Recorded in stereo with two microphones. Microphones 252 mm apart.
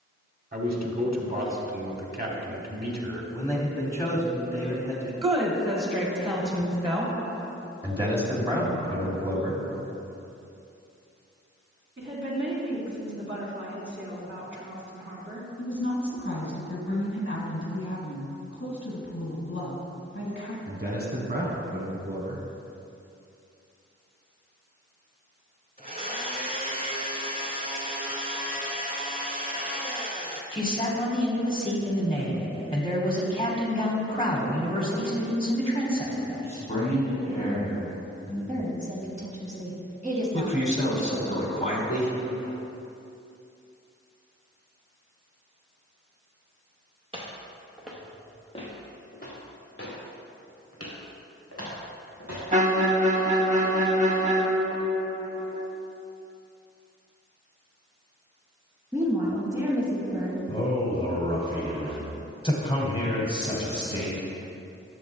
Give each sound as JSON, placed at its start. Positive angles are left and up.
{"t": 0.5, "sound": "a man speaking", "side_deg": -35, "distance_m": 1.3}
{"t": 3.3, "sound": "a man speaking", "side_deg": 10, "distance_m": 1.0}
{"t": 5.2, "sound": "a woman speaking", "side_deg": -20, "distance_m": 1.2}
{"t": 7.8, "sound": "a man speaking", "side_deg": -20, "distance_m": 1.6}
{"t": 12.0, "sound": "a woman speaking", "side_deg": -50, "distance_m": 2.5}
{"t": 15.6, "sound": "a woman speaking", "side_deg": 55, "distance_m": 2.0}
{"t": 20.7, "sound": "a man speaking", "side_deg": -40, "distance_m": 1.7}
{"t": 25.8, "sound": "a blender", "side_deg": -35, "distance_m": 1.2}
{"t": 30.5, "sound": "a man speaking", "side_deg": 20, "distance_m": 1.4}
{"t": 36.4, "sound": "a man speaking", "side_deg": 30, "distance_m": 1.5}
{"t": 38.5, "sound": "a woman speaking", "side_deg": -30, "distance_m": 2.0}
{"t": 40.3, "sound": "a man speaking", "side_deg": 30, "distance_m": 1.4}
{"t": 47.1, "sound": "footsteps", "side_deg": -20, "distance_m": 1.8}
{"t": 52.5, "sound": "a violin", "side_deg": -30, "distance_m": 0.8}
{"t": 58.9, "sound": "a woman speaking", "side_deg": -15, "distance_m": 1.6}
{"t": 60.5, "sound": "a man speaking", "side_deg": 20, "distance_m": 1.1}